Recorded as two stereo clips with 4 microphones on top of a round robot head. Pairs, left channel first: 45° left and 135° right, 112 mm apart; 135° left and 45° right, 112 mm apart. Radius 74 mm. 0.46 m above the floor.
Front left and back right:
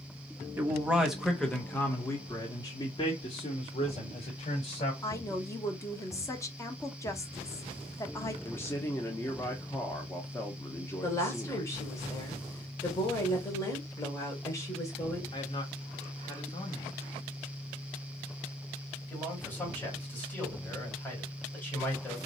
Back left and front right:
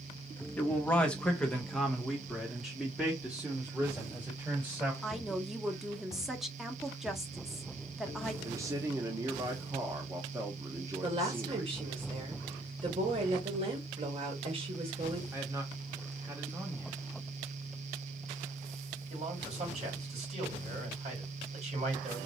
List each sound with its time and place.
0.6 s a man speaking: 170° right, 1.4 m; by 4.9 s 30° left, 2.5 m
5.0 s a woman speaking: 40° left, 1.0 m
8.4 s a man speaking: 5° right, 1.1 m
11.0 s a woman speaking: 15° right, 1.6 m
15.3 s a man speaking: 15° left, 1.6 m
19.1 s a man speaking: 30° right, 4 m